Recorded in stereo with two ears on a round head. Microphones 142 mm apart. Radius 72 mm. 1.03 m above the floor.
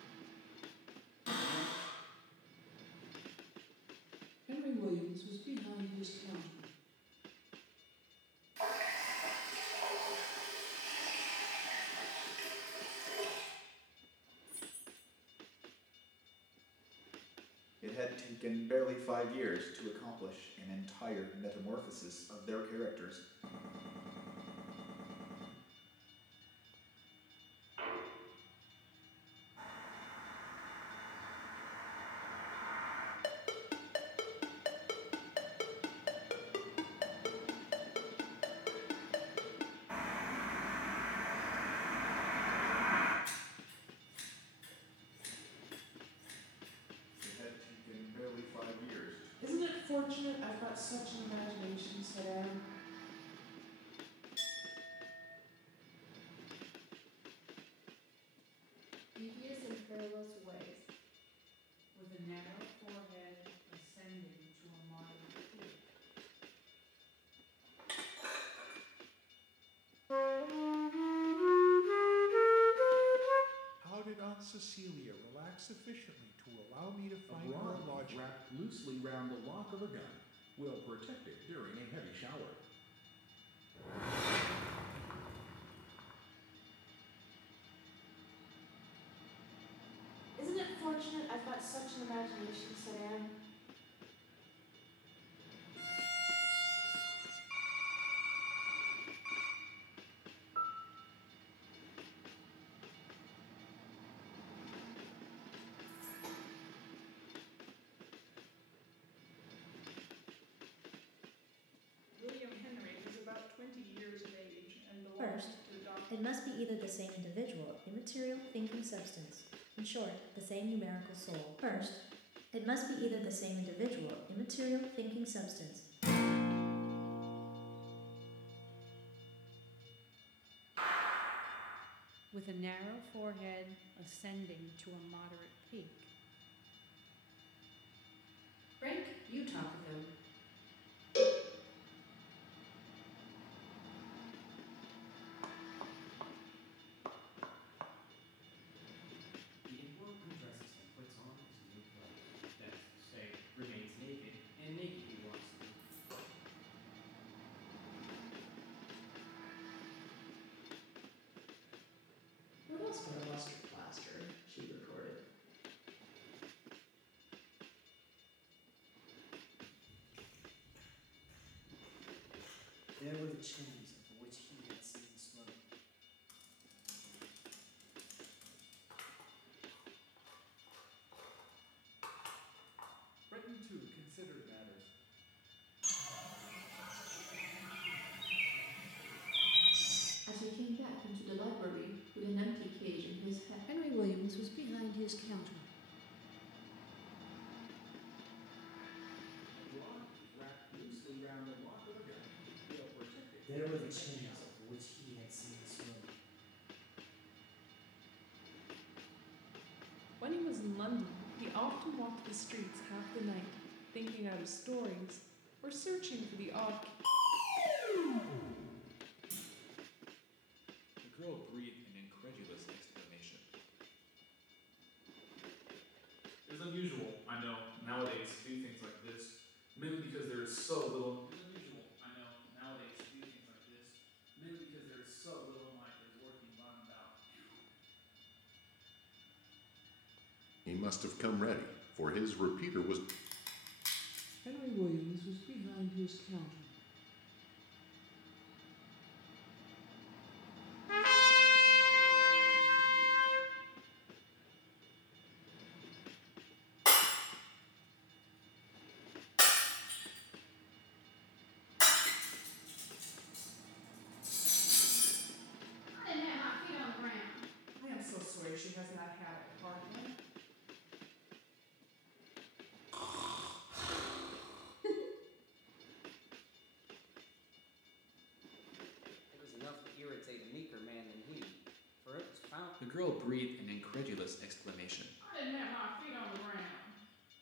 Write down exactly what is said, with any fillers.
Henry Williams was behind his counter. It had taken barely five years to accomplish an entire metamorphosis of their characters. Isn't it fortunate I've got such an imagination, said Adam. Devious and perilous ways. With a narrow forehead ascending to a moderate peak. How did Aunt Cecilia relax sufficiently to allow me to find her lodging? Wrapped loosely round the lock of a gun will protect it during a heavy shower. Isn't it fortunate I've got such an imagination, said Anne. William Henry was about twenty years of age and belonged to the doctor. It must be either the same individual, immaterial, thinking substance. In short, the same numerical soul. First, it must be either the same individual, immaterial, thinking substance. With a narrow forehead ascending to a moderate peak. Frank, you talk with him. Undresses and puts on his new clothes. That is to say, remains naked, and naked he wants to be. What else but a mustard plaster? She retorted. There were the chimneys of which he had seen smoke. Breton, too, considered matters. As he came back into the library with an empty cage in his hand, Henry Williams was behind his counter. The lock wrapped loosely round the lock of a gun. There were the chimneys of which he had seen smoke. When he was in London, he often walked the streets half the night, thinking out of stories, or searching for the odd... The girl breathed an incredulous exclamation. It's unusual, I know, nowadays to do things like this. Mainly because there is so little... It's unusual, I know, nowadays to do things like this. Mainly because there is so little life that is worth being bothered about. He must have come ready, for his repeater was... Henry Williams was behind his counter. I didn't have my feet on the ground. I am so sorry she has not had a partner. Irritate a meeker man than he, for it was found. The girl breathed an incredulous exclamation. I didn't have my feet on the ground.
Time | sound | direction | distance
1.3 | a cupboard door | 50° left (ahead or behind) | 2.5 m
4.5 | a woman speaking | 45° right (ahead or behind) | 2 m
8.6 | a running tap | 45° right (ahead or behind) | 1.1 m
14.5 | keys jangling | 20° left (ahead or behind) | 1.7 m
17.8 | a man speaking | centre (ahead or behind) | 1.5 m
23.4 | a gunshot | 20° right (ahead or behind) | 1.6 m
27.8 | a clunk | 35° right (ahead or behind) | 0.6 m
29.6 | a bird | 30° right (ahead or behind) | 3.5 m
33.2 | a ringtone | 50° left (ahead or behind) | 0.7 m
39.9 | a bird | 10° right (ahead or behind) | 1.3 m
43.2 | scissors | 85° left | 4.5 m
47.2 | a man speaking | 25° left (ahead or behind) | 4.5 m
49.4 | a woman speaking | 40° right (ahead or behind) | 2.5 m
54.4 | a clink | 55° left (ahead or behind) | 4.5 m
59.1 | a woman speaking | 25° right (ahead or behind) | 2.5 m
61.9 | a woman speaking | 20° left (ahead or behind) | 3.5 m
67.8 | dishes clattering | 10° right (ahead or behind) | 1.2 m
70.1 | a flute | 5° left (ahead or behind) | 0.6 m
73.8 | a man speaking | 45° right (ahead or behind) | 0.7 m
77.3 | a man speaking | 35° right (ahead or behind) | 0.8 m
83.8 | a whoosh | 10° left (ahead or behind) | 0.9 m
90.4 | a woman speaking | centre (ahead or behind) | 4 m
95.8 | a violin | 15° left (ahead or behind) | 1.0 m
97.5 | typing on a keyboard | 5° right (ahead or behind) | 1.0 m
100.5 | a piano | 60° right (ahead or behind) | 0.6 m
105.9 | a dropped coin | 10° left (ahead or behind) | 4 m
112.2 | a woman speaking | 55° right (ahead or behind) | 1.4 m
115.2 | a woman speaking | 50° right (ahead or behind) | 1.0 m
121.6 | a woman speaking | 70° right (ahead or behind) | 1.2 m
126.0 | a guitar | 60° left (ahead or behind) | 1.3 m
130.8 | a gunshot | 35° right (ahead or behind) | 1.1 m
132.3 | a woman speaking | 50° right (ahead or behind) | 0.5 m
138.8 | a woman speaking | 70° left (ahead or behind) | 3.5 m
141.2 | a cowbell | 65° left (ahead or behind) | 2 m
145.4 | knocking | 45° right (ahead or behind) | 0.6 m
149.7 | a man speaking | 35° left (ahead or behind) | 2.5 m
155.8 | a dropped coin | centre (ahead or behind) | 2.5 m
162.7 | a woman speaking | 50° left (ahead or behind) | 3.5 m
169.6 | footsteps | 25° left (ahead or behind) | 1.2 m
173.0 | a man speaking | 5° left (ahead or behind) | 1.8 m
176.3 | typing on a keyboard | 60° left (ahead or behind) | 1.0 m
178.9 | scissors | 50° left (ahead or behind) | 1.0 m
183.3 | a man speaking | 60° right (ahead or behind) | 1.4 m
185.8 | a bird | centre (ahead or behind) | 0.7 m
190.3 | a woman speaking | 85° right | 1.1 m
193.7 | a woman speaking | 65° left (ahead or behind) | 1.0 m
199.5 | a man speaking | 75° left (ahead or behind) | 3 m
203.5 | a man speaking | 25° left (ahead or behind) | 3.5 m
210.2 | a woman speaking | 45° right (ahead or behind) | 0.8 m
217.0 | crushing | 45° left (ahead or behind) | 0.6 m
219.3 | a clunk | 80° right | 2 m
221.0 | a man speaking | 50° left (ahead or behind) | 1.1 m
226.5 | a man speaking | 15° left (ahead or behind) | 2.5 m
231.2 | a man speaking | 55° left (ahead or behind) | 2 m
237.3 | whispering | 30° left (ahead or behind) | 2.5 m
240.7 | a man speaking | 50° left (ahead or behind) | 0.6 m
243.1 | a crack | 20° left (ahead or behind) | 0.9 m
244.4 | a woman speaking | 5° right (ahead or behind) | 0.8 m
250.9 | a trumpet | 55° left (ahead or behind) | 0.8 m
256.9 | breaking glass | 30° left (ahead or behind) | 3.5 m
262.2 | cutlery clinking | 40° left (ahead or behind) | 3 m
265.9 | a woman speaking | 40° left (ahead or behind) | 2 m
267.8 | a woman speaking | 80° right | 1.7 m
272.9 | snoring | 15° right (ahead or behind) | 0.8 m
274.8 | a giggle | 45° left (ahead or behind) | 1.1 m
279.3 | a man speaking | 20° left (ahead or behind) | 0.8 m
282.8 | a man speaking | 70° left (ahead or behind) | 0.9 m
285.2 | a woman speaking | 35° left (ahead or behind) | 3 m